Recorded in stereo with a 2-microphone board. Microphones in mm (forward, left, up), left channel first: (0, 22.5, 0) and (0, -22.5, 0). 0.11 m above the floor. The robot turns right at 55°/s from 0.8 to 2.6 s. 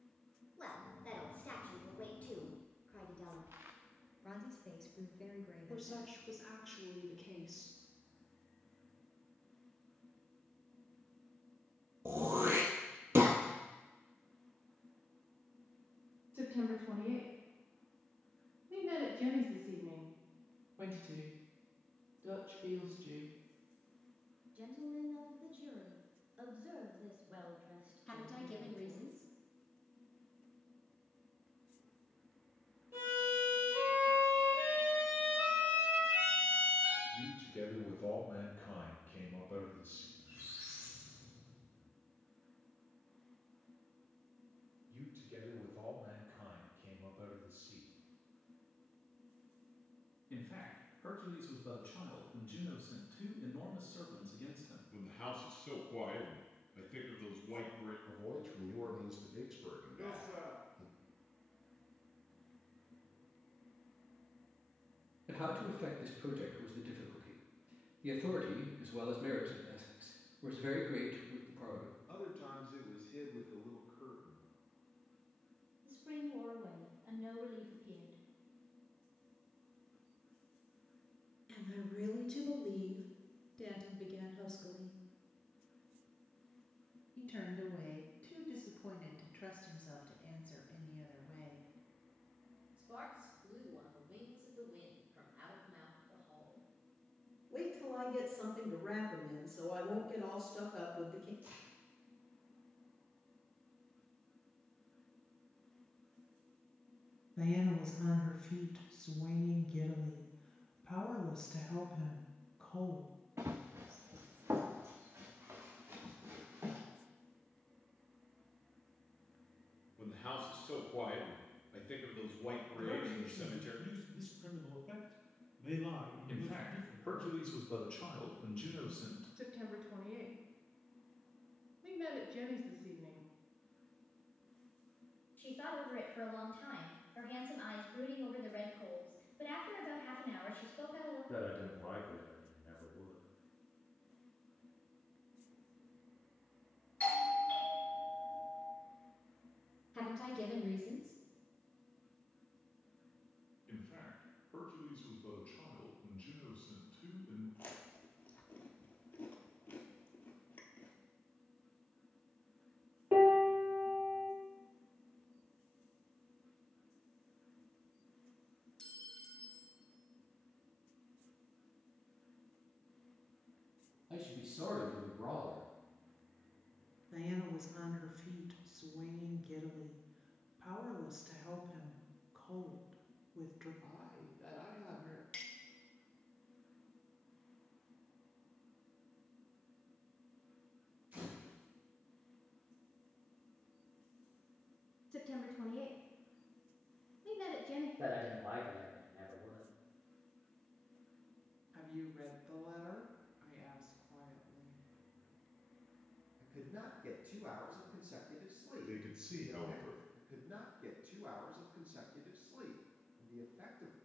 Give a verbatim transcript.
Well, that old statue will wait too, cried Adela. Bronte's face grew very grave For at that. such was actually the case. September twenty-eighth. We met at Jenny's this evening. twenty-two. Dutch veal stew. Gentlemen of the jury, observe this well-dressed Haven't I given reasons? You, together with all mankind, came up out of the sea. You, together with all mankind, came up out of the sea. In fact, Hercules was but a child when Juno sent two enormous serpents against him. When the house is so quiet and I think of those white bra- A voyage from New Orleans to Vicksburg and back. Yes, sir. But how to effect this project was the difficulty. The authority, as well as merits of Essex, was very great with the Parliament. Other times it was hid with a little curtain. The spring wore away, and no relief appeared. Am I really to believe? Danton began huskily. He turned away, too disappointed to trust himself to answer any other way. Sparks flew on the wings of the wind from out of mouth the hall. Wait till I get something to wrap them in so I won't get all stuck up with the king. Diana was on her feet, swaying giddily, powerless to help him, cold. When the house is so quiet and I think of those white graves in the cemetery. Use this criminal effect may lie in, in much fact, different Hercules ways. Was but a child when Juno sent. September twenty-eighth. We met at Jenny's this evening. She thought over it for a long time, her handsome eyes brooding over the red coals, but after about half an hour she spoke out alone. That I didn't like it and never would. Haven't I given reasons? In fact, Hercules was but a child when Juno sent two and... I should be sorry for the brawler. Diana was on her feet, swaying giddily, powerless to help him, cold, with dr- I, that I have her. September twenty-eighth. We met at Jenny. That I didn't like it and never would. Have you read the letter? I asked quietly. I could not get two hours of consecutive sleep. They could see, however. I could not get two hours of consecutive sleep. And the effect of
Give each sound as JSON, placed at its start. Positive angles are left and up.
{"t": 0.6, "sound": "a woman speaking", "azimuth_deg": 30, "distance_m": 1.3}
{"t": 2.5, "sound": "footsteps", "side_deg": -50, "distance_m": 1.2}
{"t": 4.2, "sound": "a woman speaking", "side_deg": 10, "distance_m": 1.3}
{"t": 5.7, "sound": "a woman speaking", "side_deg": 5, "distance_m": 1.1}
{"t": 12.1, "sound": "throat clearing", "side_deg": -70, "distance_m": 1.0}
{"t": 16.3, "sound": "a woman speaking", "side_deg": -50, "distance_m": 2.0}
{"t": 20.8, "sound": "a woman speaking", "side_deg": -60, "distance_m": 3.0}
{"t": 24.6, "sound": "a woman speaking", "side_deg": -35, "distance_m": 1.7}
{"t": 28.1, "sound": "a woman speaking", "side_deg": 20, "distance_m": 1.1}
{"t": 32.9, "sound": "a violin", "side_deg": -65, "distance_m": 3.0}
{"t": 37.1, "sound": "a man speaking", "side_deg": 45, "distance_m": 1.7}
{"t": 40.2, "sound": "a squeak", "side_deg": -80, "distance_m": 2.5}
{"t": 44.9, "sound": "a man speaking", "side_deg": -60, "distance_m": 3.0}
{"t": 50.3, "sound": "a man speaking", "side_deg": 35, "distance_m": 1.8}
{"t": 54.9, "sound": "a man speaking", "side_deg": 20, "distance_m": 1.5}
{"t": 58.1, "sound": "a man speaking", "side_deg": -10, "distance_m": 1.5}
{"t": 59.9, "sound": "a man speaking", "side_deg": -30, "distance_m": 1.5}
{"t": 65.3, "sound": "a man speaking", "side_deg": -40, "distance_m": 2.0}
{"t": 72.1, "sound": "a man speaking", "side_deg": 30, "distance_m": 2.0}
{"t": 75.8, "sound": "a woman speaking", "side_deg": -50, "distance_m": 2.0}
{"t": 81.5, "sound": "a woman speaking", "side_deg": 15, "distance_m": 1.2}
{"t": 87.2, "sound": "a woman speaking", "side_deg": 35, "distance_m": 1.5}
{"t": 92.8, "sound": "a woman speaking", "side_deg": -40, "distance_m": 3.0}
{"t": 97.5, "sound": "a woman speaking", "side_deg": 0, "distance_m": 2.5}
{"t": 101.4, "sound": "a crack", "side_deg": -50, "distance_m": 3.0}
{"t": 107.4, "sound": "a woman speaking", "side_deg": 20, "distance_m": 1.7}
{"t": 113.4, "sound": "running footsteps", "side_deg": -85, "distance_m": 0.6}
{"t": 120.0, "sound": "a man speaking", "side_deg": 30, "distance_m": 1.6}
{"t": 122.7, "sound": "a man speaking", "side_deg": 5, "distance_m": 1.9}
{"t": 126.3, "sound": "a man speaking", "side_deg": 20, "distance_m": 2.0}
{"t": 129.4, "sound": "a woman speaking", "side_deg": -15, "distance_m": 1.3}
{"t": 135.4, "sound": "a woman speaking", "side_deg": 50, "distance_m": 2.0}
{"t": 141.3, "sound": "a man speaking", "side_deg": 45, "distance_m": 1.9}
{"t": 147.0, "sound": "a doorbell", "side_deg": 35, "distance_m": 2.0}
{"t": 149.9, "sound": "a woman speaking", "side_deg": 10, "distance_m": 1.6}
{"t": 153.7, "sound": "a man speaking", "side_deg": 30, "distance_m": 2.5}
{"t": 157.6, "sound": "chewing", "side_deg": 50, "distance_m": 0.9}
{"t": 163.1, "sound": "a piano", "side_deg": -45, "distance_m": 1.2}
{"t": 168.8, "sound": "a clink", "side_deg": 20, "distance_m": 0.8}
{"t": 174.1, "sound": "a man speaking", "side_deg": -20, "distance_m": 2.5}
{"t": 177.1, "sound": "a woman speaking", "side_deg": -10, "distance_m": 1.1}
{"t": 183.8, "sound": "a woman speaking", "side_deg": 25, "distance_m": 1.2}
{"t": 185.3, "sound": "a clink", "side_deg": 25, "distance_m": 0.8}
{"t": 191.1, "sound": "a camera shutter", "side_deg": -50, "distance_m": 3.0}
{"t": 195.1, "sound": "a woman speaking", "side_deg": 20, "distance_m": 1.2}
{"t": 198.0, "sound": "a man speaking", "side_deg": -65, "distance_m": 2.5}
{"t": 201.7, "sound": "a woman speaking", "side_deg": -20, "distance_m": 1.2}
{"t": 206.4, "sound": "a man speaking", "side_deg": -35, "distance_m": 2.0}
{"t": 208.8, "sound": "a man speaking", "side_deg": -20, "distance_m": 1.5}
{"t": 210.1, "sound": "a man speaking", "side_deg": -40, "distance_m": 1.7}